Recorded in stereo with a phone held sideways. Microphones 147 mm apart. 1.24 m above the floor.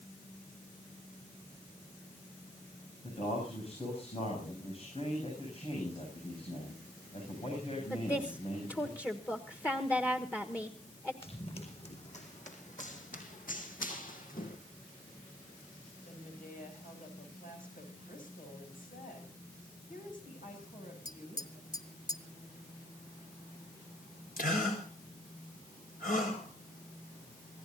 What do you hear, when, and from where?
3.0 s a man speaking: 45° left (ahead or behind), 8 m
7.9 s a woman speaking: 15° left (ahead or behind), 1.4 m
11.2 s running footsteps: 45° left (ahead or behind), 4.5 m; by 14.6 s 70° left (ahead or behind), 4 m
16.1 s a woman speaking: 75° left (ahead or behind), 8 m
21.1 s tapping: 75° right (ahead or behind), 1.6 m
24.4 s a gasp: 80° left, 6 m